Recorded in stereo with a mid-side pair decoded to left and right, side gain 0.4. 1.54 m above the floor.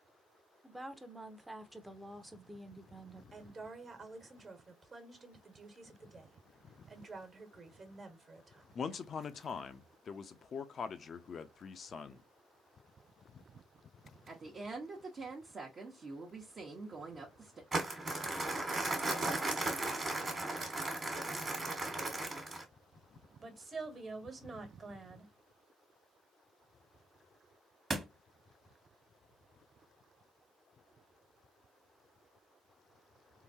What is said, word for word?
About a month after the loss of the Independent. And Darya Alexandrovna plunged into the duties of the day, and drowned her grief in them for a time. Once upon a time, there was a poor cottager who had three sons. At the end of the ten seconds, you will be seen going up the stairs. But Sylvia was not glad.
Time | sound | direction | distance
0.6 | a woman speaking | 15° right | 0.7 m
3.3 | a woman speaking | 45° right | 1.2 m
8.8 | a man speaking | 50° left | 0.6 m
14.3 | a woman speaking | 45° right | 0.9 m
17.7 | crumpling | 30° right | 1.3 m
23.4 | a woman speaking | 45° right | 1.4 m
27.9 | a door slam | 40° right | 1.5 m